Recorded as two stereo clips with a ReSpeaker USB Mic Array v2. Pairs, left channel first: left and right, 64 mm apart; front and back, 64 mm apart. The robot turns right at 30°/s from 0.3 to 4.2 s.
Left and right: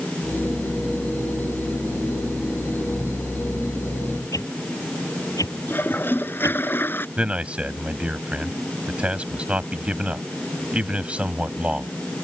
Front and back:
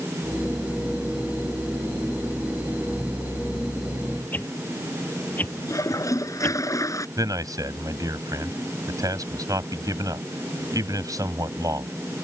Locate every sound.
4.3 s a whoosh: 60° left
5.7 s a toilet flushing: 35° left
7.2 s a man speaking: 160° right